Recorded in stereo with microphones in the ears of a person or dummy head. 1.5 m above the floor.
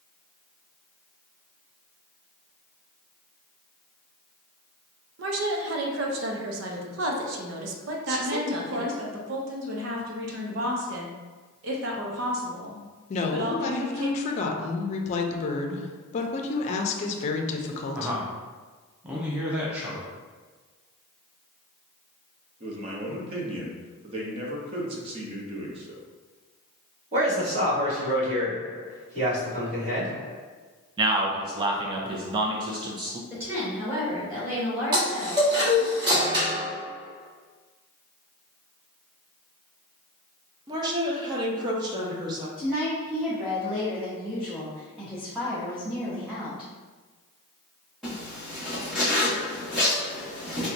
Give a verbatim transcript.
Marcia had encroached on her side of the closet, she noticed, but she That said meant, of course, nothing. that the Fultons would have to return to Boston, if that were possible. But all No, I have not forgotten, replied the bird, but what you ask is very difficult. Aha! Only hear that, Charlotte. It was my own opinion that they never could succeed in doing so. Where's the sawhorse you rode here? He asked the Pumpkinhead. Now he's laughing up his non-existent sleep. The tin, however, that lay in a large sack. Marcia had encroached on her side. Tonight he had read later than usual, and his fire was nearly out.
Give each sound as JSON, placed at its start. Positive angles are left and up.
{"t": 5.2, "sound": "a woman speaking", "side_deg": -85, "distance_m": 0.6}
{"t": 8.1, "sound": "a woman speaking", "side_deg": -70, "distance_m": 0.8}
{"t": 13.1, "sound": "a woman speaking", "side_deg": 35, "distance_m": 0.5}
{"t": 17.9, "sound": "a man speaking", "side_deg": -10, "distance_m": 0.7}
{"t": 22.6, "sound": "a man speaking", "side_deg": -35, "distance_m": 0.9}
{"t": 27.1, "sound": "a man speaking", "side_deg": -45, "distance_m": 1.8}
{"t": 31.0, "sound": "a man speaking", "side_deg": -30, "distance_m": 0.6}
{"t": 33.3, "sound": "a woman speaking", "side_deg": -15, "distance_m": 2.0}
{"t": 34.9, "sound": "a chime", "side_deg": -30, "distance_m": 1.3}
{"t": 40.7, "sound": "a woman speaking", "side_deg": -25, "distance_m": 0.7}
{"t": 42.6, "sound": "a woman speaking", "side_deg": -5, "distance_m": 0.7}
{"t": 48.0, "sound": "a zipper", "side_deg": 0, "distance_m": 0.9}